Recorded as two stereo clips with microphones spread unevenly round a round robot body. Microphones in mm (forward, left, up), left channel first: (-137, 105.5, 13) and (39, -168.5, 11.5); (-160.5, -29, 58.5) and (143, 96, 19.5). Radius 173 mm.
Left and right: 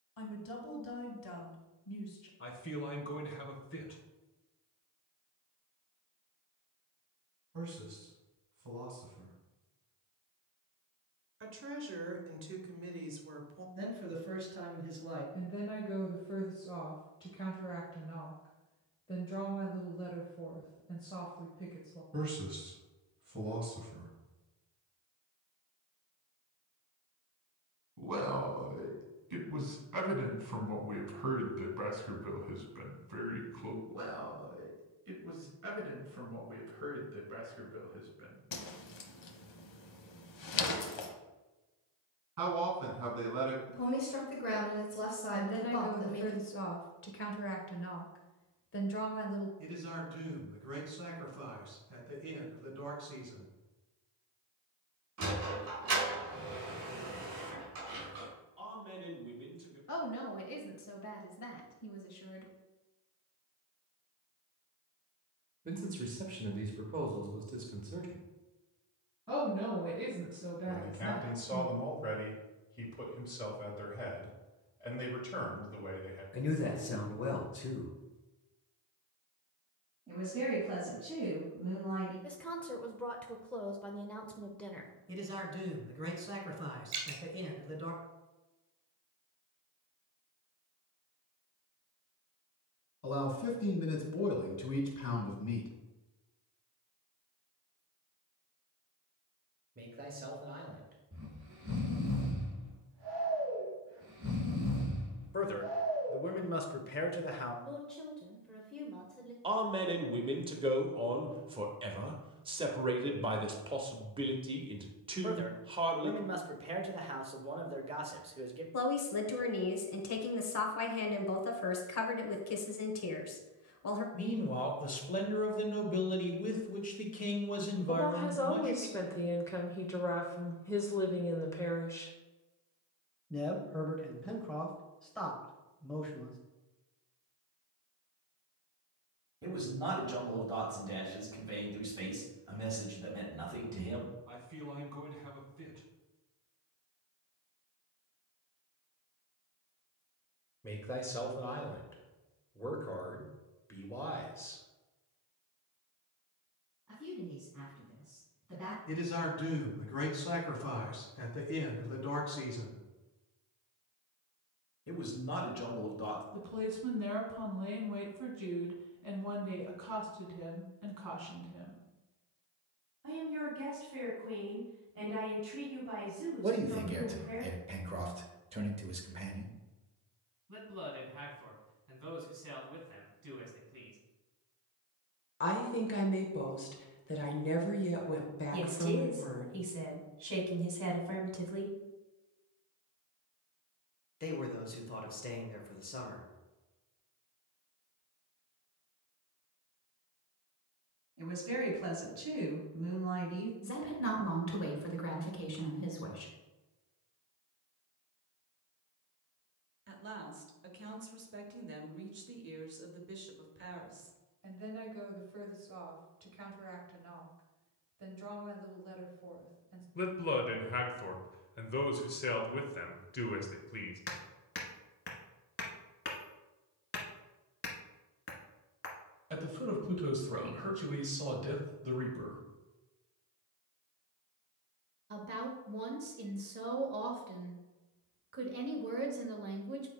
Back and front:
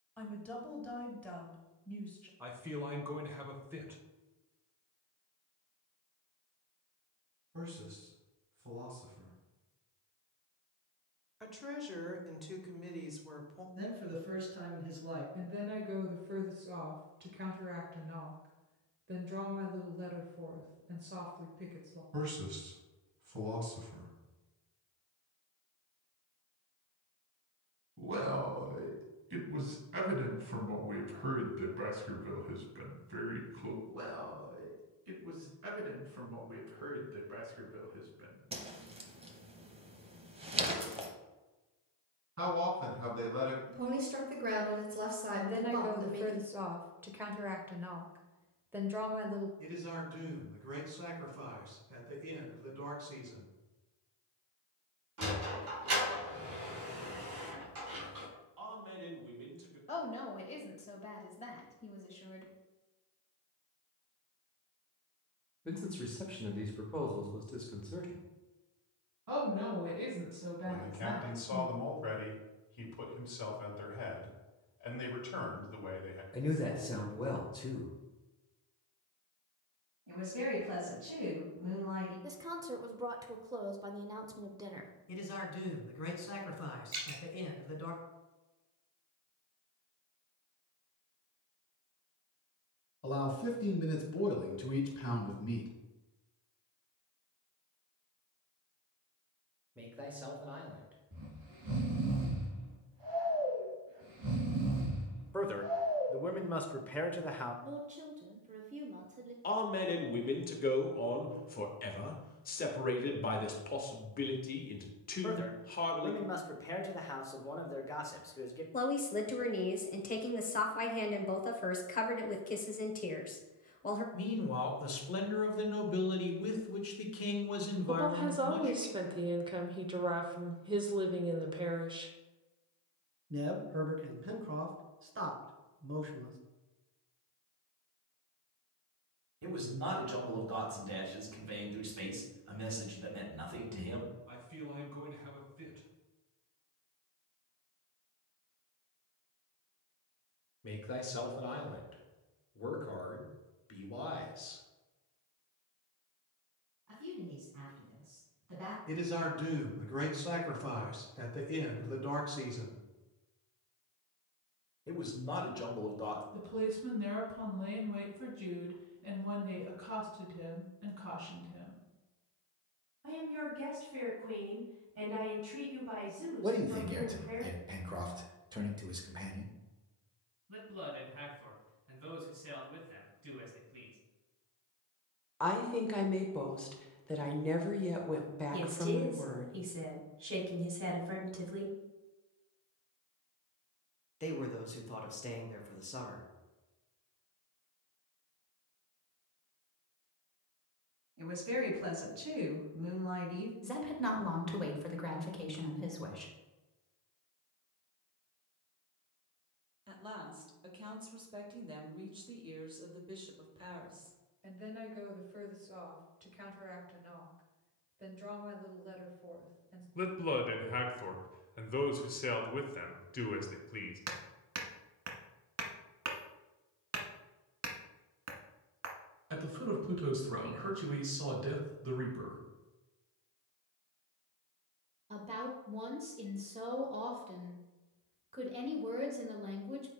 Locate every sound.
0.2 s a woman speaking: 115° left, 2.0 m
2.4 s a man speaking: 95° left, 1.3 m
7.5 s a man speaking: 25° right, 2 m
11.4 s a woman speaking: 60° right, 1.3 m
13.8 s a man speaking: 35° right, 2.5 m
15.3 s a woman speaking: 50° left, 1.3 m
22.1 s a man speaking: 15° left, 3 m
28.0 s a man speaking: 30° right, 2.5 m
33.8 s a man speaking: 15° right, 3.5 m
38.5 s a whoosh: 90° left, 1.0 m
42.4 s a man speaking: 25° right, 3 m
43.7 s a woman speaking: 70° left, 1.4 m
45.3 s a woman speaking: 95° left, 1.3 m
49.6 s a man speaking: 20° right, 3 m
55.2 s a sliding door: 15° right, 3.5 m
58.6 s a man speaking: 15° left, 2.5 m
59.9 s a woman speaking: 130° left, 1.7 m
65.7 s a man speaking: 60° right, 1.1 m
69.3 s a woman speaking: 20° left, 3 m
70.7 s a man speaking: 165° right, 1.9 m
76.3 s a man speaking: 125° left, 1.4 m
80.1 s a woman speaking: 15° left, 2.5 m
82.2 s a woman speaking: 45° left, 0.8 m
85.1 s a man speaking: 130° right, 1.7 m
86.9 s dripping: 30° right, 1.7 m
93.0 s a man speaking: 155° left, 2.0 m
99.8 s a man speaking: 45° right, 1.3 m
101.1 s snoring: 5° right, 2.5 m
105.3 s a man speaking: 110° left, 0.9 m
107.6 s a woman speaking: 35° left, 0.9 m
109.4 s a man speaking: 110° right, 1.1 m
115.2 s a man speaking: 75° right, 1.0 m
118.7 s a woman speaking: 140° left, 1.2 m
124.1 s a man speaking: 175° left, 1.4 m
127.9 s a woman speaking: 50° left, 0.9 m
133.3 s a man speaking: 35° left, 1.3 m
139.4 s a man speaking: 20° left, 2.5 m
144.3 s a man speaking: 20° right, 3.5 m
150.6 s a man speaking: 160° right, 1.6 m
156.9 s a woman speaking: 25° left, 3 m
158.9 s a man speaking: 105° left, 1.8 m
164.9 s a man speaking: 120° left, 1.8 m
166.3 s a woman speaking: 25° right, 3 m
173.0 s a woman speaking: 10° right, 2.5 m
176.4 s a man speaking: 15° right, 1.1 m
180.5 s a man speaking: 20° right, 3.5 m
185.4 s a woman speaking: 105° left, 1.4 m
188.5 s a woman speaking: 25° right, 2.5 m
194.2 s a man speaking: 145° left, 1.5 m
201.2 s a woman speaking: 10° right, 2.5 m
203.6 s a woman speaking: 105° left, 1.7 m
209.9 s a woman speaking: 35° right, 1.4 m
214.4 s a woman speaking: 35° right, 2 m
219.9 s a man speaking: 150° left, 1.1 m
224.1 s hammering: 60° left, 1.2 m
229.3 s a man speaking: 5° left, 2 m
235.1 s a woman speaking: 25° right, 1.1 m